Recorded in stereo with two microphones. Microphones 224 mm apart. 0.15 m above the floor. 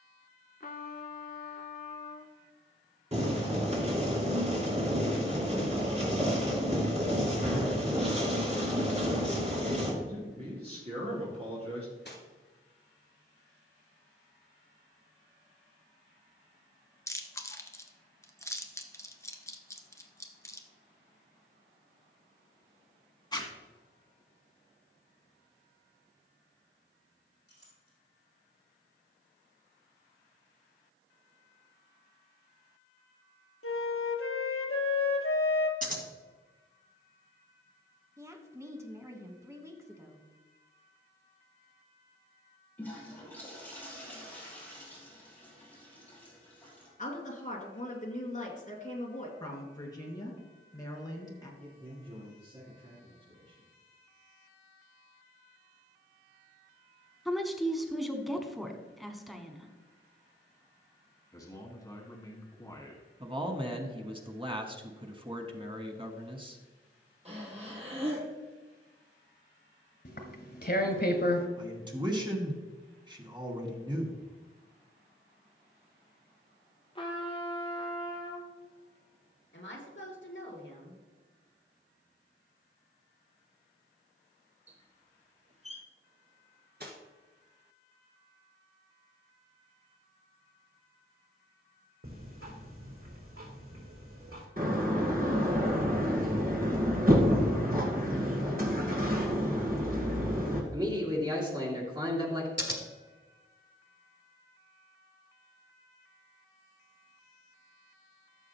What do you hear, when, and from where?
0.6 s a trumpet: 40° left (ahead or behind), 0.6 m
3.1 s boiling: 30° right (ahead or behind), 2.5 m
10.0 s a man speaking: 30° right (ahead or behind), 3.5 m
12.1 s cutlery clinking: 50° left (ahead or behind), 1.5 m
17.1 s chewing: 15° left (ahead or behind), 0.9 m
23.3 s a zipper: 20° left (ahead or behind), 1.6 m
27.5 s a clink: 45° left (ahead or behind), 4.5 m
33.6 s a flute: 75° left (ahead or behind), 1.2 m
35.8 s scissors: 40° right (ahead or behind), 2 m
38.2 s a woman speaking: 15° right (ahead or behind), 1.1 m
42.8 s a toilet flushing: 5° left (ahead or behind), 3 m
47.0 s a woman speaking: 35° left (ahead or behind), 2.5 m
49.4 s a woman speaking: 15° left (ahead or behind), 2 m
51.6 s a man speaking: 30° right (ahead or behind), 3.5 m
57.2 s a woman speaking: centre (ahead or behind), 1.0 m
61.3 s a man speaking: 15° left (ahead or behind), 1.2 m
63.2 s a man speaking: 20° right (ahead or behind), 1.0 m
67.2 s breathing: 25° right (ahead or behind), 2.5 m
70.0 s tearing paper: 45° left (ahead or behind), 1.1 m
71.6 s a man speaking: 20° right (ahead or behind), 1.4 m
77.0 s a trumpet: 25° left (ahead or behind), 2.0 m
79.5 s a woman speaking: 60° left (ahead or behind), 2.5 m
84.7 s a squeak: 30° right (ahead or behind), 0.9 m
86.8 s cutlery clinking: 45° right (ahead or behind), 1.6 m
92.0 s ticking: 75° right (ahead or behind), 4 m
94.6 s a door slam: 40° right (ahead or behind), 2 m
100.7 s a man speaking: 20° right (ahead or behind), 2.5 m
102.6 s scissors: 50° left (ahead or behind), 1.4 m